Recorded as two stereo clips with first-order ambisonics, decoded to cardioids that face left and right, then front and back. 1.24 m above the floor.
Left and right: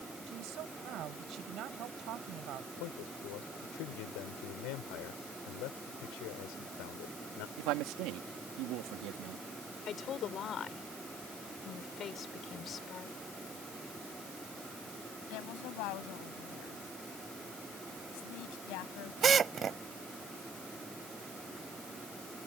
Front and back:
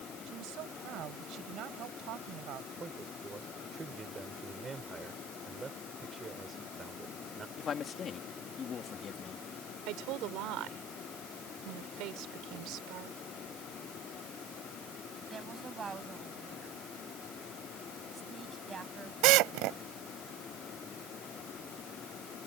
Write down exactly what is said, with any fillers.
She was so proud that she could not help talking about it. Pointless was attributed them to the vampire and left the picture as he found it. Now, if I mistake, you will forgive me. I told a lie, and her face became sparkling. Temos o Bowser. Sneak Dapper.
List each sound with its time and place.
0.3 s a woman speaking: 135° right
2.8 s a man speaking: 105° left
7.6 s a man speaking: 65° right
9.9 s a woman speaking: 150° left
15.3 s a woman speaking: 110° left
19.2 s a drill: 155° right